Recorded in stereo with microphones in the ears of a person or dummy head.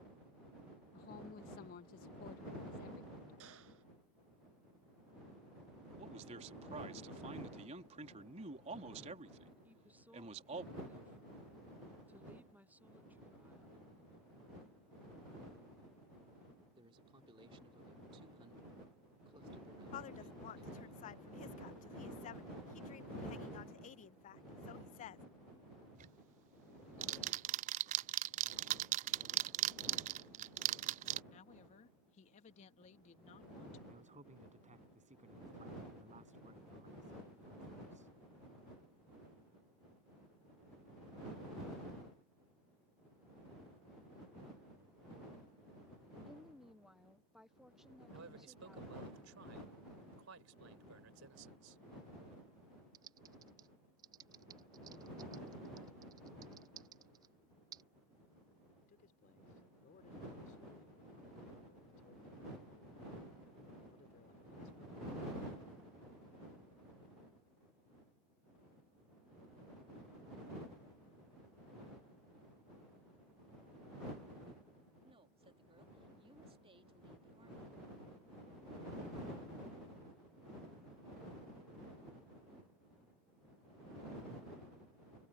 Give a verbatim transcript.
A home with someone to support you is everything. What was their surprise to find that the young printer knew almost everything, and was all... to leave my solitary island. There is a population of about two hundred, close to Berlin. Father doesn't want to turn aside from his gun till he is seventy. He dreamed of hanging on to eighty, in fact, so he says. However, he evidently did not want to. I was hoping to detect the secret of his plan in the last word of the last. In the meanwhile, by fortune, however, he spoke up well at the trial, quite explained Bernard's innocence.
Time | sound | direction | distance
0.9 | a woman speaking | 50° left (ahead or behind) | ?
3.4 | a gunshot | 85° right | ?
6.0 | a man speaking | 40° right (ahead or behind) | ?
9.6 | a woman speaking | 5° right (ahead or behind) | ?
16.8 | a man speaking | 30° right (ahead or behind) | ?
19.9 | a woman speaking | 45° left (ahead or behind) | ?
25.9 | ticking | 45° right (ahead or behind) | ?
31.3 | a woman speaking | 40° left (ahead or behind) | ?
33.9 | a man speaking | 35° right (ahead or behind) | ?
46.3 | a woman speaking | 5° right (ahead or behind) | ?
48.1 | a man speaking | 75° right (ahead or behind) | ?
52.9 | typing on a keyboard | 25° right (ahead or behind) | ?
58.8 | a man speaking | 45° left (ahead or behind) | ?
75.0 | a woman speaking | 25° right (ahead or behind) | ?